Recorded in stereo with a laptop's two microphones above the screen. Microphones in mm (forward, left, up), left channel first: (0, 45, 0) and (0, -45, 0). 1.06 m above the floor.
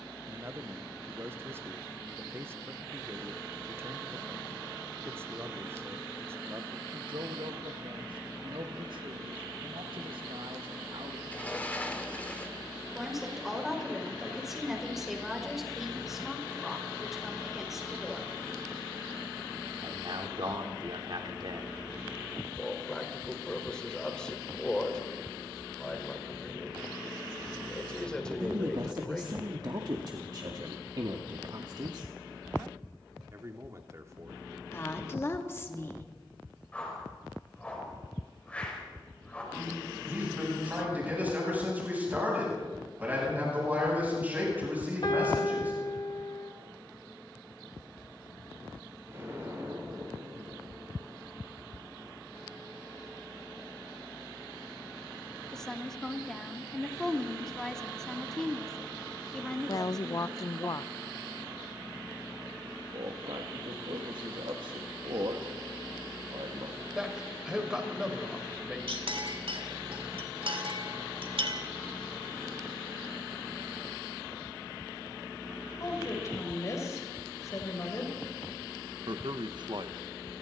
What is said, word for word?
Another minute he rose to his feet, and with a face perfectly radiant he turned to the crowd. "It's lovely, sir, it's lovely." He drove it over the fence and over the trees and up to the skies and out into the stars. Florence looked all about the room, but could see nothing save Roger's clean smock frock, which hung against the door. And now dawned the unhappy day. For all practical purposes, I'm sick bored. I'd like to read. It isn't any great decoration. They are so indulgent to each other, interrupted Constance. Every moment, therefore. God loves me. He's been trying to get us ever since we started, but I didn't have the wireless in shape to receive messages. The sun was going down, and the full moon was rising simultaneously behind the well, he walked and walked. For all practical purposes, I'm sick bored. I'm like, Dad, I have got another offer to make. Hold your tongue, miss, said her mother. Her hurried flight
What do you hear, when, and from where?
0.3 s a man speaking: 25° right (ahead or behind), 0.7 m
6.9 s a man speaking: 65° right (ahead or behind), 1.8 m
11.3 s a sliding door: 20° left (ahead or behind), 1.2 m
12.9 s a woman speaking: 5° right (ahead or behind), 5 m
19.8 s a man speaking: 65° right (ahead or behind), 3.5 m
22.6 s a man speaking: 10° left (ahead or behind), 4.5 m
28.4 s a woman speaking: 50° right (ahead or behind), 1.6 m
33.3 s a man speaking: 35° right (ahead or behind), 2.5 m
34.7 s a woman speaking: 30° left (ahead or behind), 1.8 m
36.7 s a whoosh: 15° left (ahead or behind), 4.5 m
39.5 s a man speaking: 20° right (ahead or behind), 9 m
45.0 s a piano: 55° left (ahead or behind), 2.5 m
49.1 s an explosion: 30° right (ahead or behind), 8.5 m
55.5 s a woman speaking: 5° left (ahead or behind), 2.0 m
59.7 s a woman speaking: 45° left (ahead or behind), 0.6 m
62.9 s a man speaking: 65° right (ahead or behind), 1.4 m
67.0 s a man speaking: 10° right (ahead or behind), 5 m
68.9 s a clink: 85° right, 2.5 m
75.8 s a woman speaking: 35° left (ahead or behind), 4 m
79.1 s a man speaking: 60° right (ahead or behind), 1.0 m